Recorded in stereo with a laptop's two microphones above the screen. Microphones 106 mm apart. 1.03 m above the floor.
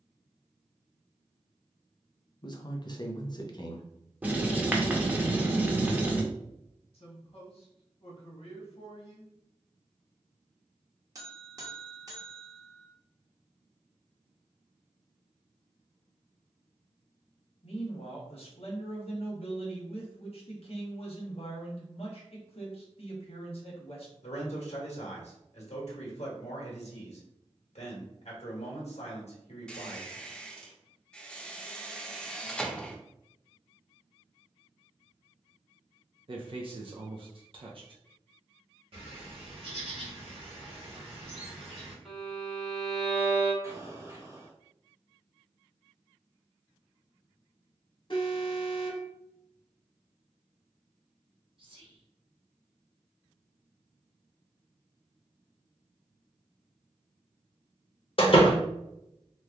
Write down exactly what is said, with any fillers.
It was hard to say whence it came. Some post or career for you? Meanwhile, the splendour of the nobility with which the king was environed much eclipsed the appearance at Westminster. Lorenzo shut his eyes, as though to reflect more at his ease. Then, after a moment's silence, he replied, Their faces almost touched. See.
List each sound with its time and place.
2.4 s a man speaking: 40° left (ahead or behind), 0.6 m
4.2 s writing: 15° right (ahead or behind), 0.7 m
6.9 s a man speaking: 60° left (ahead or behind), 1.6 m
11.2 s a buzzer: 30° right (ahead or behind), 1.0 m
17.6 s a man speaking: 60° left (ahead or behind), 1.2 m
24.2 s a man speaking: 75° left (ahead or behind), 1.3 m
29.7 s a squeak: 10° left (ahead or behind), 0.7 m
36.3 s a man speaking: 50° right (ahead or behind), 0.5 m
38.9 s a bird: 55° right (ahead or behind), 1.4 m
42.0 s a violin: centre (ahead or behind), 0.8 m
43.6 s an explosion: 30° right (ahead or behind), 0.7 m
48.1 s an alarm: 45° left (ahead or behind), 2.0 m
51.6 s whispering: 50° right (ahead or behind), 1.5 m
58.2 s a door slam: 55° left (ahead or behind), 1.0 m